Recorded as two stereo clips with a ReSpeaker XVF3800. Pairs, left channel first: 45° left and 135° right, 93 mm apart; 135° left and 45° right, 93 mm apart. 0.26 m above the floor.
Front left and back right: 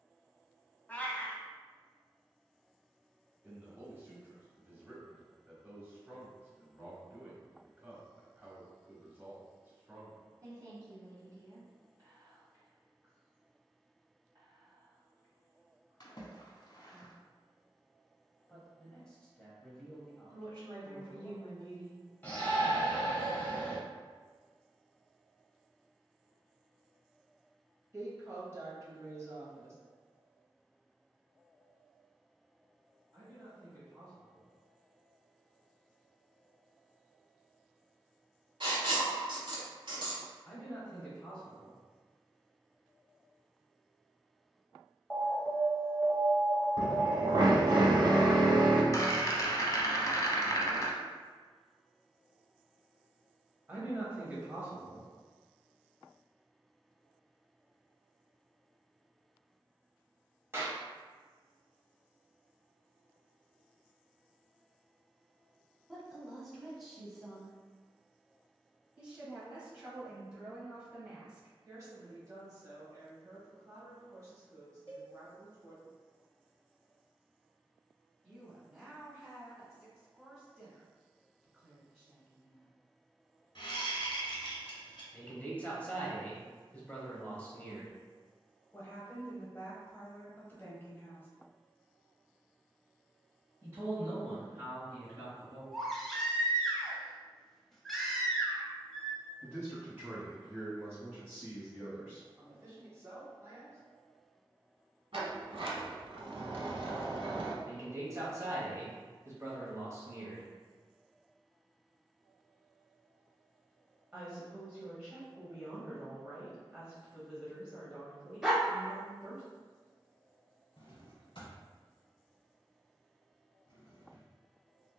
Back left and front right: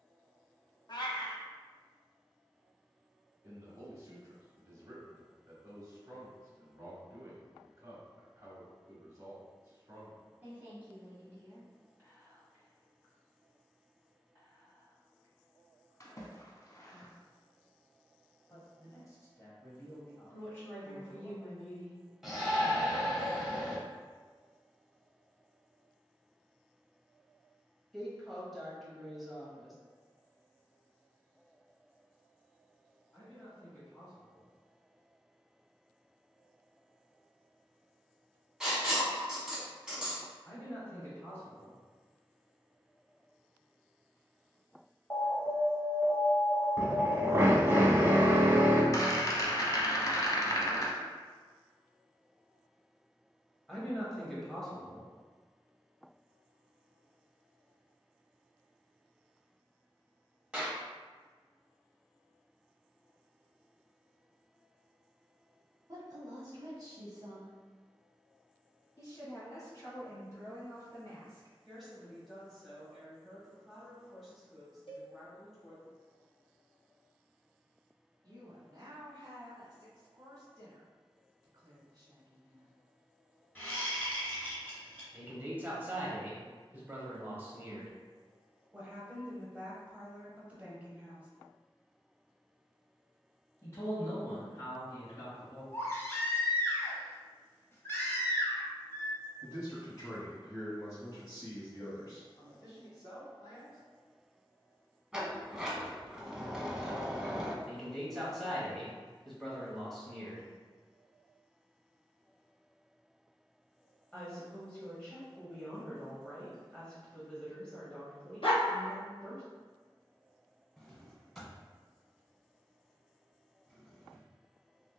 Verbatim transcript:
In the Holy Sutras, it is written that those strongest in wrongdoing will become, by power of good resolve, stronger. I thank you, lady dear. But the next step revealed the outcome. What shall I do for you, my lady? Kate called Doctor Gray's office. I do not think it possible. I do not think it possible. I do not think it possible. What the lost witch she saw. He should have less trouble in throwing off the mask. Scarcely had he done so ere he heard the clatter of horses' hooves as they rattled toward the... You have now had a six-course dinner, declared the Shaggy Man. Making dates outside, eh? His brother-in-law sneered. What happened in the back parlor of the banking house? He told no one how he had got the whole... The district attorney appeared as much at sea as the others. On the fishing itself, I asked? Making dates outside, eh? His brother-in-law sneered. I suppose your check will be honored, all right? Asked the visitors undoubtedly. Come back first.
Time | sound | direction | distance
0.9 | a cat meowing | 115° left | 0.5 m
3.4 | a man speaking | 80° right | 1.3 m
10.4 | a woman speaking | 110° right | 1.8 m
12.0 | whispering | 170° right | 1.9 m
16.0 | a splash | 85° left | 0.7 m
18.5 | a man speaking | 120° left | 1.1 m
20.3 | a woman speaking | 165° right | 1.9 m
22.2 | a shout | 35° left | 0.9 m
27.9 | a woman speaking | 135° right | 1.0 m
33.1 | a man speaking | 155° right | 1.8 m
38.6 | writing | 125° right | 1.2 m
40.5 | a man speaking | 110° left | 1.4 m
45.1 | an alarm | 105° left | 0.8 m
46.8 | a drill | 105° right | 0.7 m
48.9 | a rattle | 90° left | 0.6 m
53.7 | a man speaking | 150° right | 0.9 m
60.5 | a clap | 110° right | 1.1 m
65.9 | a woman speaking | 45° right | 1.3 m
69.0 | a woman speaking | 150° left | 1.4 m
71.7 | a woman speaking | 135° right | 1.7 m
74.9 | a cowbell | 120° left | 1.7 m
78.2 | a woman speaking | 40° right | 1.3 m
83.5 | a whoosh | 70° left | 1.7 m
85.1 | a man speaking | 5° right | 0.9 m
88.7 | a woman speaking | 10° left | 1.1 m
93.6 | a man speaking | straight behind | 1.6 m
95.7 | a baby crying | 130° left | 0.8 m
99.4 | a man speaking | 165° left | 1.8 m
102.4 | a man speaking | 170° left | 1.6 m
105.1 | a sliding door | 125° right | 0.6 m
107.7 | a man speaking | 140° right | 1.2 m
114.1 | a woman speaking | 175° right | 1.3 m
118.4 | a dog barking | 140° left | 1.7 m
120.8 | a drawer | 50° left | 1.1 m